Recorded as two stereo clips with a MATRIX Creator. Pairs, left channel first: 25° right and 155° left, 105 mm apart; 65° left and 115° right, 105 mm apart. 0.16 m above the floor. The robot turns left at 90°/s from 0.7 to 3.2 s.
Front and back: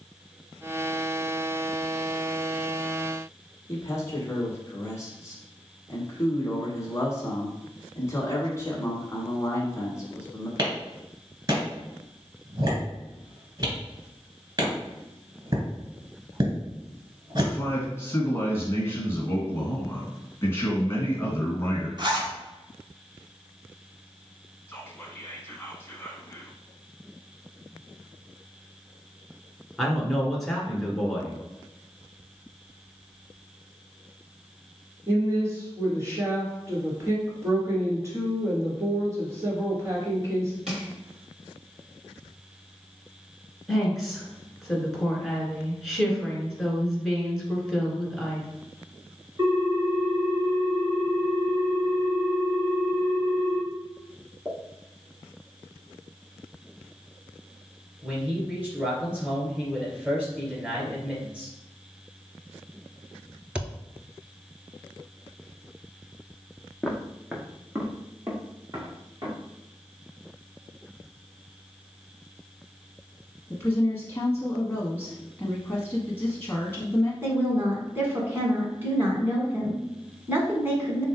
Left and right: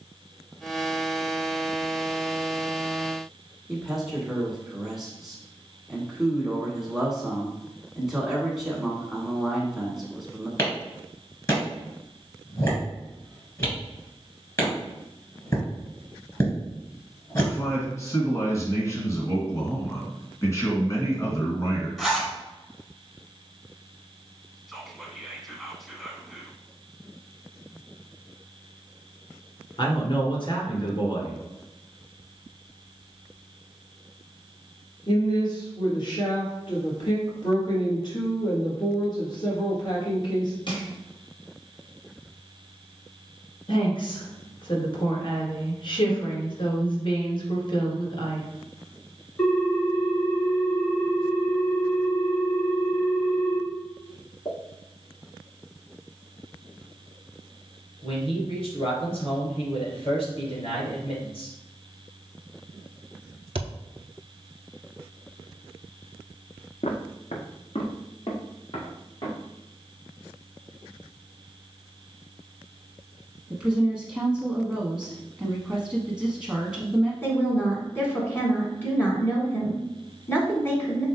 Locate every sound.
3.7 s a man speaking: 30° right, 1.5 m
10.6 s a clap: 120° left, 2 m
17.4 s a man speaking: 30° left, 1.9 m
22.0 s a zipper: 155° left, 1.4 m
24.7 s whispering: 20° right, 1.1 m
29.8 s a man speaking: 65° left, 1.6 m
35.1 s a woman speaking: 100° left, 1.9 m
40.7 s crushing: 75° left, 1.9 m
43.7 s a woman speaking: 70° left, 1.9 m
49.4 s a ringtone: 120° left, 1.6 m
54.5 s a pop: 95° left, 2.5 m
58.0 s a man speaking: 80° left, 2.5 m
63.5 s a thud: 125° right, 0.7 m
66.8 s footsteps: 60° left, 1.0 m; by 69.3 s 105° left, 4 m
73.5 s a woman speaking: 45° right, 1.0 m
77.2 s a woman speaking: 115° left, 1.7 m